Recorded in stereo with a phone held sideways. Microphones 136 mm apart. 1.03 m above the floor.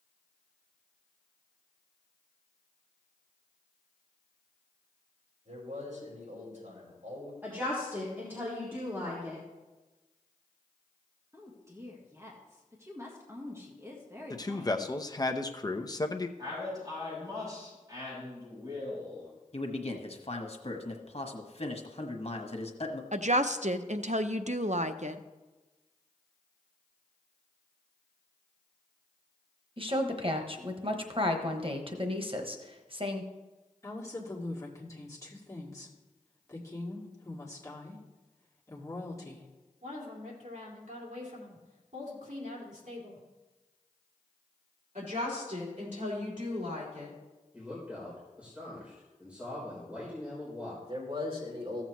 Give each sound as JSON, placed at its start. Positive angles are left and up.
{"t": 5.5, "sound": "a man speaking", "side_deg": -70, "distance_m": 5.0}
{"t": 7.4, "sound": "a woman speaking", "side_deg": -15, "distance_m": 2.5}
{"t": 11.3, "sound": "a woman speaking", "side_deg": -20, "distance_m": 1.5}
{"t": 14.3, "sound": "a man speaking", "side_deg": 30, "distance_m": 0.8}
{"t": 16.4, "sound": "a man speaking", "side_deg": -30, "distance_m": 6.0}
{"t": 19.5, "sound": "a man speaking", "side_deg": 50, "distance_m": 1.2}
{"t": 23.1, "sound": "a woman speaking", "side_deg": -60, "distance_m": 0.5}
{"t": 29.8, "sound": "a woman speaking", "side_deg": -40, "distance_m": 1.0}
{"t": 33.8, "sound": "a woman speaking", "side_deg": 20, "distance_m": 2.0}
{"t": 39.8, "sound": "a woman speaking", "side_deg": -75, "distance_m": 2.5}
{"t": 45.0, "sound": "a woman speaking", "side_deg": -65, "distance_m": 3.5}
{"t": 47.5, "sound": "a man speaking", "side_deg": -10, "distance_m": 3.5}
{"t": 50.8, "sound": "a man speaking", "side_deg": -40, "distance_m": 3.0}